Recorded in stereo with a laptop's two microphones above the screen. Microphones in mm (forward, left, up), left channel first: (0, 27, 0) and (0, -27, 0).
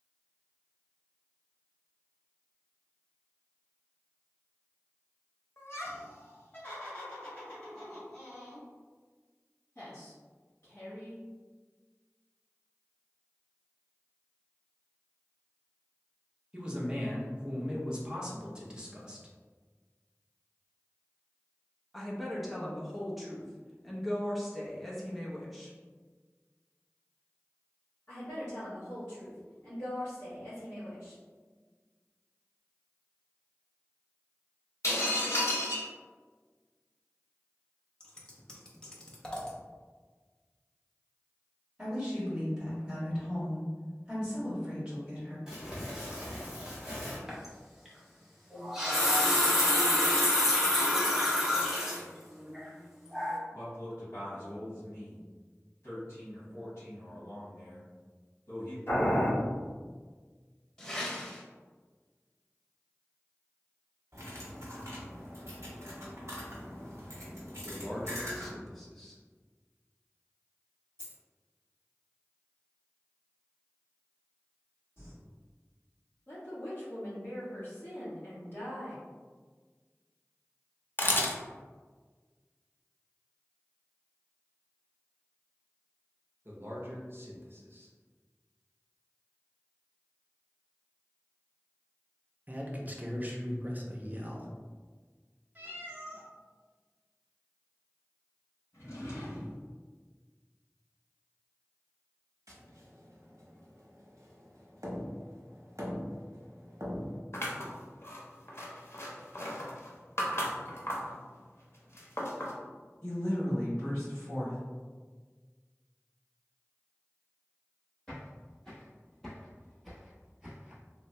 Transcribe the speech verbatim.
Pass. Carry. He was a man whom it was possible to disgust. I had better tell him the whole truth, and go or stay as he may wish. I had better tell him the whole truth, and go or stay as he may wish. I wish you'd leave that gun at home. I'm so afraid you'll get hurt. Buck looked about as old as me, thirteen or fourteen or along there, though he... the largest synthesis. Let the witch woman bear her sin and die. The larger synthesis. Ed could scarcely repress a yell. He literally burst forth.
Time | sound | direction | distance
5.6 | laughter | 50° left (ahead or behind) | 0.5 m
9.8 | a woman speaking | 60° left (ahead or behind) | 1.9 m
16.5 | a man speaking | 15° right (ahead or behind) | 0.6 m
21.9 | a woman speaking | centre (ahead or behind) | 0.6 m
28.1 | a woman speaking | 20° left (ahead or behind) | 1.6 m
34.8 | breaking glass | 65° left (ahead or behind) | 1.0 m
38.0 | scissors | 15° left (ahead or behind) | 0.6 m
41.8 | a woman speaking | 15° right (ahead or behind) | 1.2 m
45.5 | crumpling | 10° right (ahead or behind) | 1.1 m
47.3 | a running tap | 10° right (ahead or behind) | 0.5 m
53.5 | a man speaking | 65° left (ahead or behind) | 1.4 m
58.9 | boiling | 40° left (ahead or behind) | 1.3 m
60.8 | a whoosh | 10° left (ahead or behind) | 0.7 m
64.1 | cutlery clinking | 60° right (ahead or behind) | 1.0 m
67.7 | a man speaking | 5° left (ahead or behind) | 0.6 m
71.0 | a dropped coin | 15° left (ahead or behind) | 1.3 m
75.0 | crumpling | 45° left (ahead or behind) | 1.9 m
76.3 | a woman speaking | 40° left (ahead or behind) | 1.3 m
81.0 | a camera shutter | 40° left (ahead or behind) | 0.5 m
86.5 | a man speaking | 50° right (ahead or behind) | 0.6 m
92.5 | a man speaking | 35° right (ahead or behind) | 0.5 m
95.5 | a cat meowing | 35° right (ahead or behind) | 0.7 m
98.7 | a drawer | 65° left (ahead or behind) | 1.9 m
102.5 | tapping | 85° right | 0.7 m
107.3 | scissors | 55° left (ahead or behind) | 0.6 m
113.0 | a woman speaking | 20° left (ahead or behind) | 1.8 m
118.1 | footsteps | 20° left (ahead or behind) | 1.6 m